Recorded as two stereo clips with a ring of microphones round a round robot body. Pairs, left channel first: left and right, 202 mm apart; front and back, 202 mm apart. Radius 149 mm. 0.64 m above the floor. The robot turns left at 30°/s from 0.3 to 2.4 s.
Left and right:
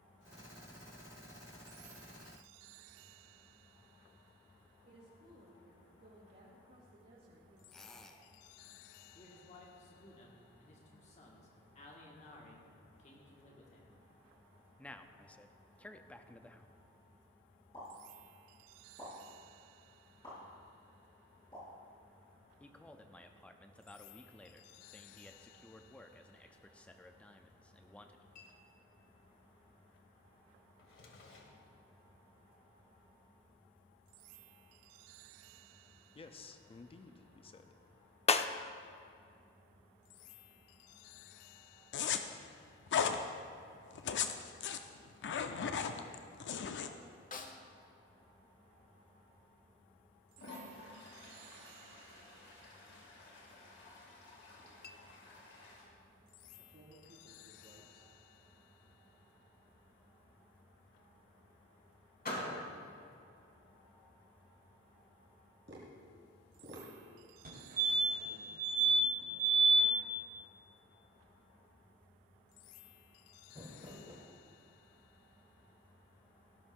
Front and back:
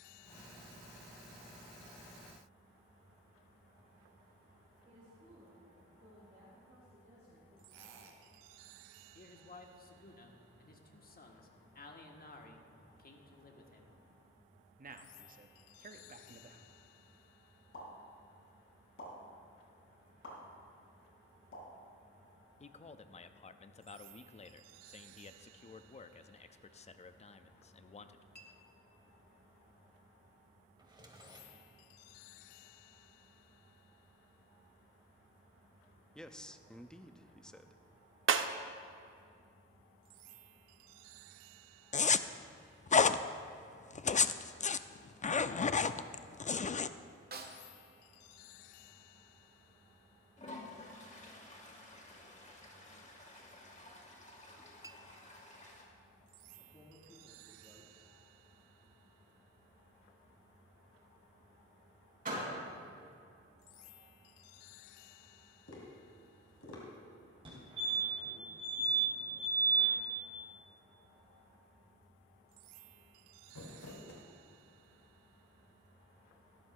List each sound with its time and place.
4.8 s a woman speaking: 120° right, 2.5 m
7.7 s a squeak: 175° left, 1.1 m
9.2 s a man speaking: 35° left, 1.7 m
14.8 s a man speaking: 170° left, 0.8 m
17.7 s a pop: 15° left, 3.5 m
22.6 s a man speaking: 10° left, 0.5 m
28.4 s a clink: 35° left, 1.7 m
30.8 s a drawer: 110° left, 1.9 m
36.1 s a man speaking: 80° left, 0.6 m
38.3 s breaking glass: 155° left, 0.7 m
41.9 s a zipper: 55° left, 0.5 m
47.3 s a snare drum: 140° left, 1.3 m
50.4 s a toilet flushing: 50° left, 2.5 m
54.8 s a clink: 110° left, 0.7 m
56.6 s a man speaking: 70° right, 1.4 m
62.2 s a door slam: 135° left, 4 m
65.7 s tapping: 40° right, 2 m
67.5 s a fire alarm: 120° right, 3 m
73.5 s crumpling: 20° right, 1.3 m